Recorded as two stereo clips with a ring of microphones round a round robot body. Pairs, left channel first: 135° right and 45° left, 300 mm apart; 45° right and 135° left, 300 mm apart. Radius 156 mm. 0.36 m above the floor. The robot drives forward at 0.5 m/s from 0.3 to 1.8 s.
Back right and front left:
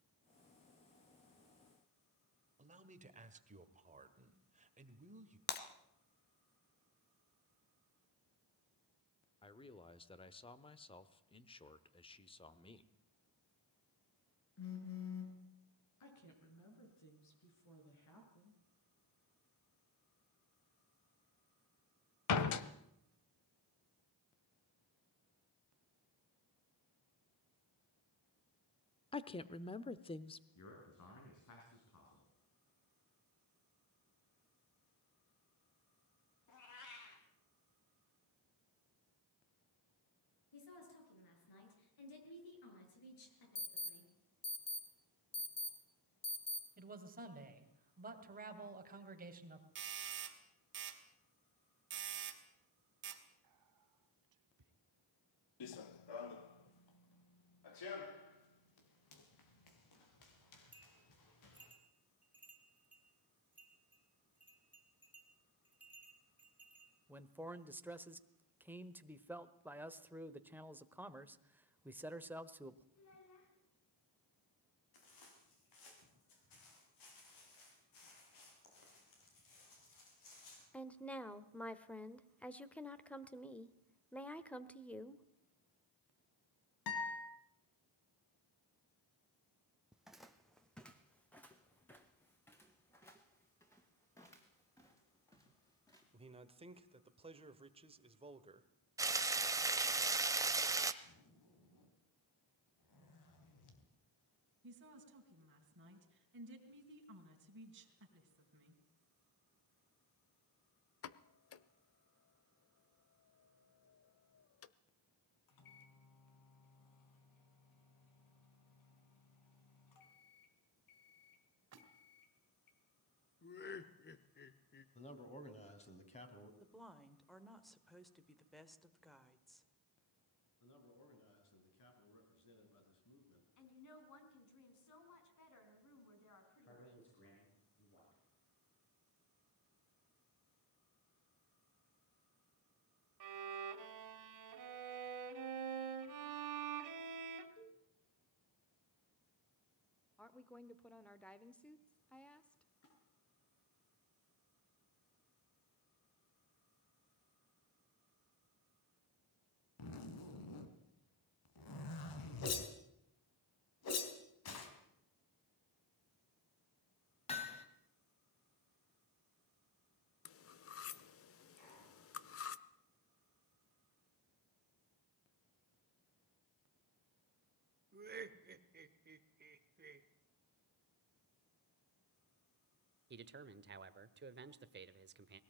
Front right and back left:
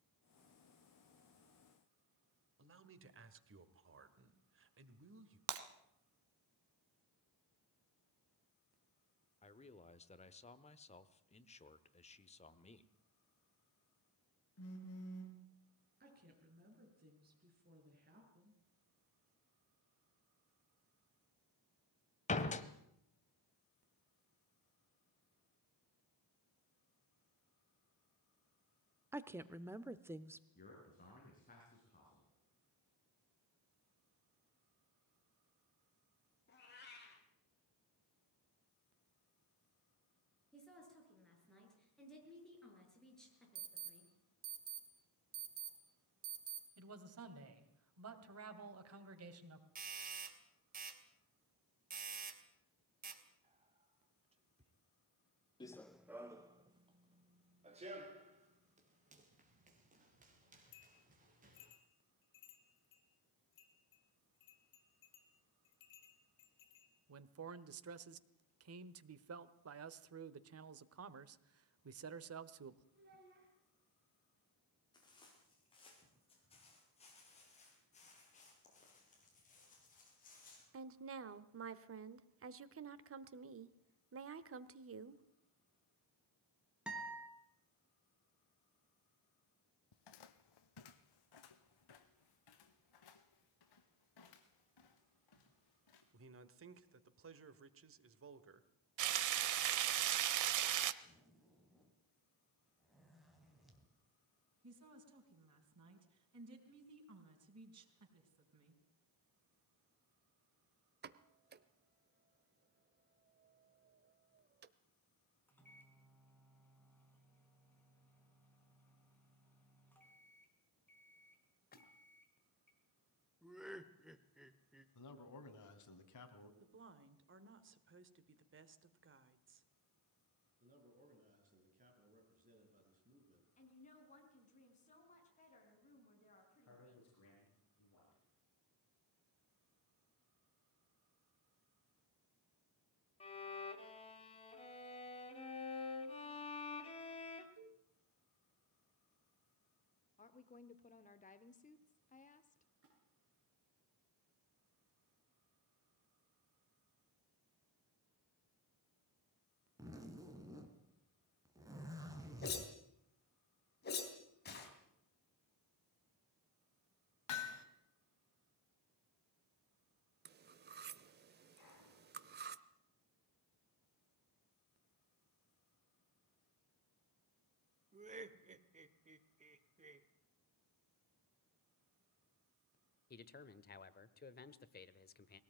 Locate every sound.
2.6 s a man speaking: 105° left, 1.8 m
5.5 s breaking glass: 165° left, 1.4 m
9.4 s a man speaking: 85° right, 1.1 m
14.6 s a phone buzzing: 90° right, 4 m
16.0 s a woman speaking: 165° right, 6.5 m
22.3 s a door slam: 110° right, 1.3 m
29.1 s a woman speaking: 160° right, 0.8 m
30.6 s a man speaking: 110° right, 5 m
36.5 s a cat meowing: 105° right, 3.5 m
40.5 s a woman speaking: 135° right, 7.5 m
43.5 s an alarm: 155° left, 5 m
46.8 s a man speaking: 105° left, 3 m
49.8 s a doorbell: 80° left, 3 m
53.4 s whispering: 65° left, 2.5 m
55.6 s running footsteps: 120° right, 0.6 m; by 61.7 s 160° right, 7 m
60.7 s a bell: 40° right, 3.5 m
67.1 s a man speaking: 125° left, 1.1 m
73.0 s a child speaking: 170° right, 3.5 m
74.9 s footsteps: 120° right, 7.5 m; by 80.6 s 110° right, 10 m
80.7 s a woman speaking: 140° left, 1.2 m
86.9 s a guitar: 140° right, 3 m
89.9 s footsteps: 40° right, 1.1 m; by 96.0 s 55° right, 4.5 m
96.1 s a man speaking: 110° left, 1.5 m
99.0 s frying: 125° left, 1.1 m
101.0 s a zipper: 135° right, 3.5 m
104.6 s a woman speaking: 95° left, 4 m
111.0 s a pop: 170° right, 0.9 m
115.5 s a microwave: 130° right, 4 m
121.7 s a splash: 15° left, 2.5 m
123.4 s laughter: 140° right, 1.1 m
125.0 s a man speaking: 65° right, 3 m
126.6 s a woman speaking: 135° left, 1.8 m
130.6 s a man speaking: 160° right, 5.5 m
133.6 s a woman speaking: 110° right, 5 m
136.6 s a man speaking: 85° right, 6.5 m
143.2 s a violin: 25° left, 2 m
147.6 s a cowbell: 175° left, 5 m
150.2 s a woman speaking: 55° right, 1.0 m
152.8 s a splash: straight behind, 8 m
159.8 s a zipper: 145° right, 2.5 m
162.4 s a whoosh: 100° right, 3.5 m
167.3 s hammering: 65° right, 2 m
170.2 s cutlery clinking: 170° right, 0.9 m
171.6 s a clunk: 65° right, 9.5 m
177.9 s laughter: 85° left, 1.5 m
183.1 s a man speaking: 5° left, 1.1 m